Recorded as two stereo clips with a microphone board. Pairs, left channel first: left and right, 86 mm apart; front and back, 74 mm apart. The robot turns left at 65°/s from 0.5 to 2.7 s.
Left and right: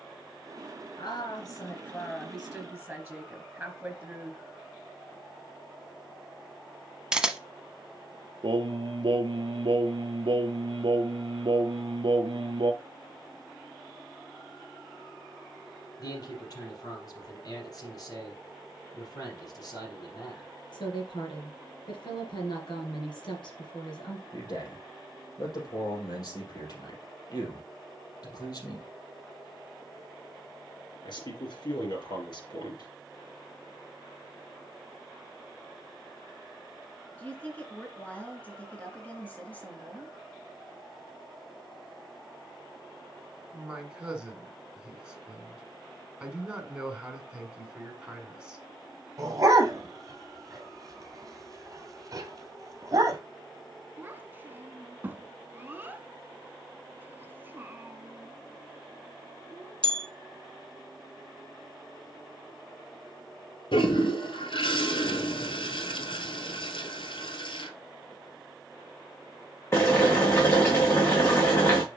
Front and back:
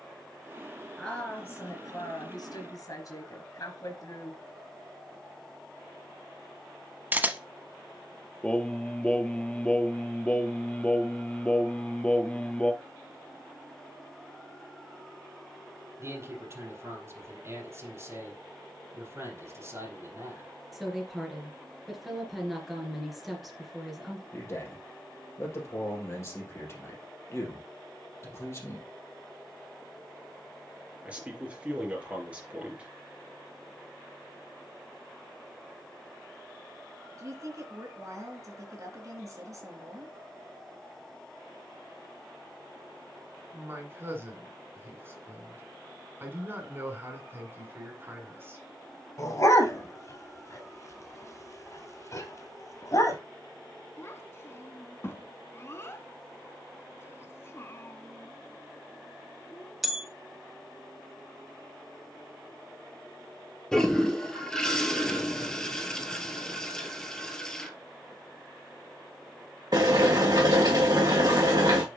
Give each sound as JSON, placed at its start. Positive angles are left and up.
{"t": 1.0, "sound": "a woman speaking", "azimuth_deg": 95, "distance_m": 2.5}
{"t": 7.1, "sound": "a camera shutter", "azimuth_deg": -160, "distance_m": 0.8}
{"t": 8.4, "sound": "singing", "azimuth_deg": -75, "distance_m": 0.6}
{"t": 16.0, "sound": "a man speaking", "azimuth_deg": 130, "distance_m": 4.5}
{"t": 20.7, "sound": "a woman speaking", "azimuth_deg": 90, "distance_m": 3.0}
{"t": 24.3, "sound": "a man speaking", "azimuth_deg": 50, "distance_m": 4.0}
{"t": 31.1, "sound": "a man speaking", "azimuth_deg": 110, "distance_m": 3.5}
{"t": 37.2, "sound": "a woman speaking", "azimuth_deg": 160, "distance_m": 2.5}
{"t": 43.5, "sound": "a man speaking", "azimuth_deg": -160, "distance_m": 1.8}
{"t": 49.2, "sound": "a dog barking", "azimuth_deg": -40, "distance_m": 1.4}
{"t": 54.0, "sound": "a child speaking", "azimuth_deg": -35, "distance_m": 0.9}
{"t": 59.8, "sound": "a bell", "azimuth_deg": -90, "distance_m": 0.6}
{"t": 63.7, "sound": "a toilet flushing", "azimuth_deg": 80, "distance_m": 1.2}
{"t": 69.7, "sound": "boiling", "azimuth_deg": 150, "distance_m": 3.0}